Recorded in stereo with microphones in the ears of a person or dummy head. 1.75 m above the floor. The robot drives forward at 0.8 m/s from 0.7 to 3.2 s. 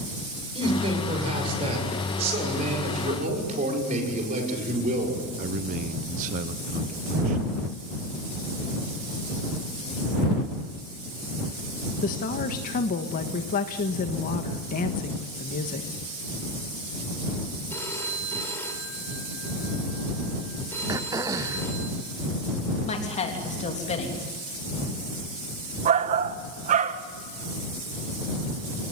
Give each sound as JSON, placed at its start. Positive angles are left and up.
{"t": 0.6, "sound": "a man speaking", "side_deg": -30, "distance_m": 8.0}
{"t": 5.4, "sound": "a man speaking", "side_deg": -45, "distance_m": 0.8}
{"t": 12.0, "sound": "a woman speaking", "side_deg": 45, "distance_m": 1.5}
{"t": 17.7, "sound": "a phone ringing", "side_deg": 15, "distance_m": 4.0}
{"t": 20.9, "sound": "throat clearing", "side_deg": -20, "distance_m": 0.7}
{"t": 22.9, "sound": "a woman speaking", "side_deg": 35, "distance_m": 3.5}
{"t": 25.9, "sound": "a shout", "side_deg": -40, "distance_m": 1.6}